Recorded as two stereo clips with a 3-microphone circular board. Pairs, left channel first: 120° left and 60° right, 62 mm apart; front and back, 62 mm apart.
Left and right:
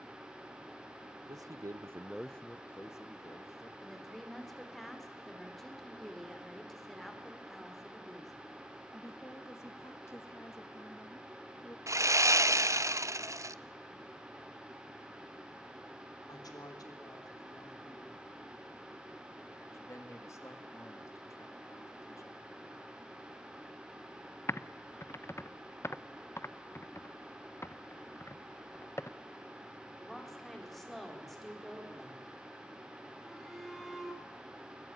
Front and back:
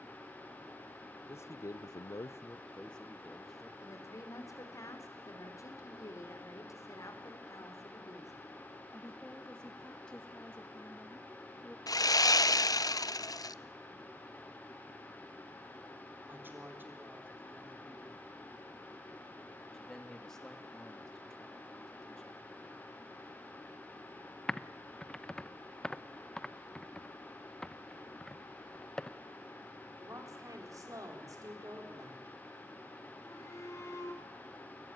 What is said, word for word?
This he did with no fear of place of events. When the three months were past, the merchant and Julie got ready to set out for the palace of the beast. And behold, as he clapped his hands upon them, they... A joy to God and the people. She then made a slight pause to attract God's attention. He walks kind of slow and stooped over them.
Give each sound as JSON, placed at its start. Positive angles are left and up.
{"t": 1.3, "sound": "a man speaking", "azimuth_deg": -50, "distance_m": 1.2}
{"t": 3.8, "sound": "a woman speaking", "azimuth_deg": 35, "distance_m": 3.5}
{"t": 8.9, "sound": "a woman speaking", "azimuth_deg": 75, "distance_m": 2.5}
{"t": 11.9, "sound": "sawing", "azimuth_deg": -20, "distance_m": 0.6}
{"t": 16.3, "sound": "a woman speaking", "azimuth_deg": 120, "distance_m": 3.5}
{"t": 19.7, "sound": "a man speaking", "azimuth_deg": 80, "distance_m": 3.0}
{"t": 24.5, "sound": "typing on a keyboard", "azimuth_deg": 80, "distance_m": 0.7}
{"t": 30.0, "sound": "a woman speaking", "azimuth_deg": -150, "distance_m": 4.5}
{"t": 33.2, "sound": "a shout", "azimuth_deg": 30, "distance_m": 6.5}